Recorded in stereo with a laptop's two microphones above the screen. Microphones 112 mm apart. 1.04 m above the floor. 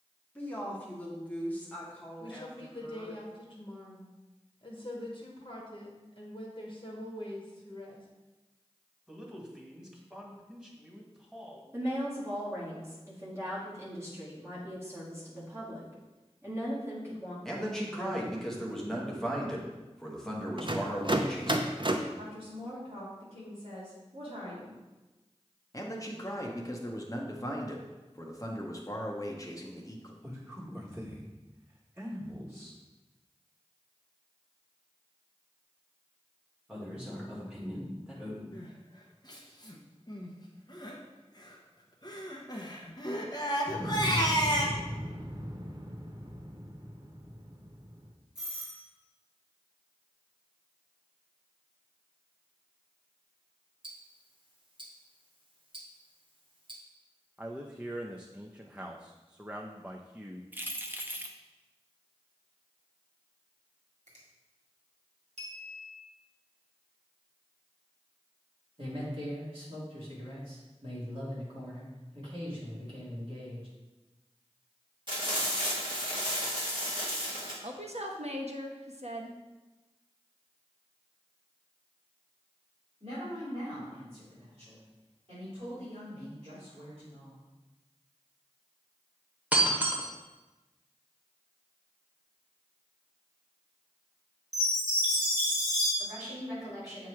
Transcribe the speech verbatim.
Be off, you little goose, I called We shall after meet the day her. after tomorrow. And so the two parted and went their several ways to rest. The little fiends keep on pinching me with tall. The males of all ranks, if endowed with industry, might be of service to the public, and none of them could want. And then she cried because there was none to find him, for the thunder was far away. After some more talk, the king says, "What are you?" And then she cried because there was none to find him, for the thunder was far away chasing the eagle. But who are they? Animals? Others are of opinion that Odin... I live here in this ancient house, surrounded by huge... They met there, smoked their cigarettes, made love in a corner, occasionally became engaged. Help yourself, Major, he said. Never mind now, answered the Bachelor, and he told the young mate just where to knock. A rushing recollection of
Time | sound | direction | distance
0.3 | a woman speaking | 10° left (ahead or behind) | 1.1 m
2.2 | a woman speaking | 45° left (ahead or behind) | 1.0 m
9.1 | a man speaking | 5° right (ahead or behind) | 1.6 m
11.7 | a woman speaking | 25° right (ahead or behind) | 1.6 m
17.4 | a man speaking | 5° left (ahead or behind) | 0.9 m
20.6 | a rattle | 45° right (ahead or behind) | 0.5 m
22.2 | a woman speaking | 55° right (ahead or behind) | 2.5 m
25.7 | a man speaking | 30° left (ahead or behind) | 0.7 m
30.2 | a man speaking | 10° right (ahead or behind) | 1.3 m
36.7 | a man speaking | 10° right (ahead or behind) | 1.7 m
38.5 | crying | 35° left (ahead or behind) | 0.8 m
43.7 | an explosion | 35° right (ahead or behind) | 0.6 m
48.4 | a doorbell | 10° right (ahead or behind) | 2 m
53.8 | ticking | 50° right (ahead or behind) | 0.8 m
57.4 | a man speaking | 10° right (ahead or behind) | 0.5 m
60.5 | keys jangling | 15° right (ahead or behind) | 0.6 m
64.1 | a finger snap | 80° right | 2 m
65.4 | a clink | 80° right | 1.3 m
68.8 | a man speaking | 55° right (ahead or behind) | 2 m
75.1 | frying | 45° right (ahead or behind) | 1.8 m
77.6 | a woman speaking | 70° right (ahead or behind) | 0.9 m
83.0 | a woman speaking | 55° right (ahead or behind) | 3 m
89.5 | breaking glass | 15° right (ahead or behind) | 0.8 m
94.5 | a chime | 25° right (ahead or behind) | 1.9 m
96.0 | a woman speaking | 30° right (ahead or behind) | 2.5 m